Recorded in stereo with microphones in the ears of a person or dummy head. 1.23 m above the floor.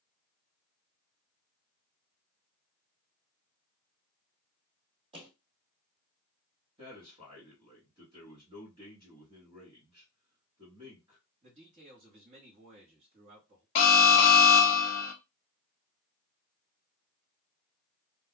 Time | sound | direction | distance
5.1 | footsteps | 25° right (ahead or behind) | 2 m
6.8 | a man speaking | 20° right (ahead or behind) | 1.1 m
11.4 | a man speaking | 30° right (ahead or behind) | 1.1 m
13.8 | an alarm | 50° left (ahead or behind) | 0.6 m